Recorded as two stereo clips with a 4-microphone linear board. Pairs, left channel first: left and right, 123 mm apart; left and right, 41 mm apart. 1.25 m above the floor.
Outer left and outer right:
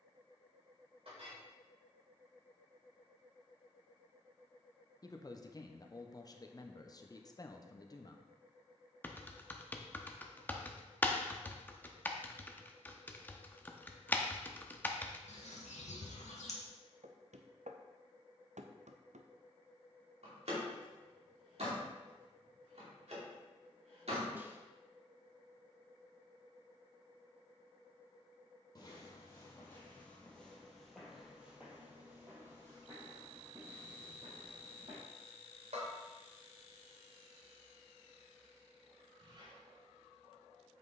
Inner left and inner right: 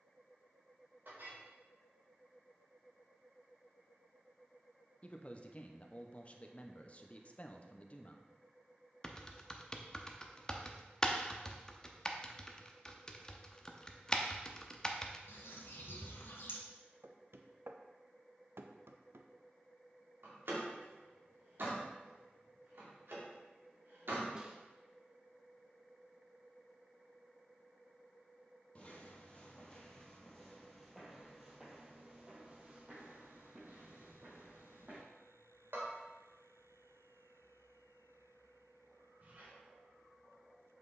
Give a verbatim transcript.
He proposed again that all Bolshevik members should be expelled from the Duma.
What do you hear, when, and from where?
1.1 s a clink: 55° right (ahead or behind), 3.5 m
5.0 s a man speaking: 35° left (ahead or behind), 0.8 m
9.0 s typing on a keyboard: 15° left (ahead or behind), 0.7 m
15.3 s a bird: 75° left (ahead or behind), 1.4 m
17.0 s knocking: 80° right, 0.6 m
20.2 s a door slam: 65° right (ahead or behind), 2.5 m
24.4 s a snare drum: 15° right (ahead or behind), 0.8 m
28.8 s footsteps: 30° left (ahead or behind), 2.5 m; by 35.0 s 40° right (ahead or behind), 3.5 m
35.7 s a bell: 75° right (ahead or behind), 2 m
39.2 s a squeak: 40° right (ahead or behind), 2.0 m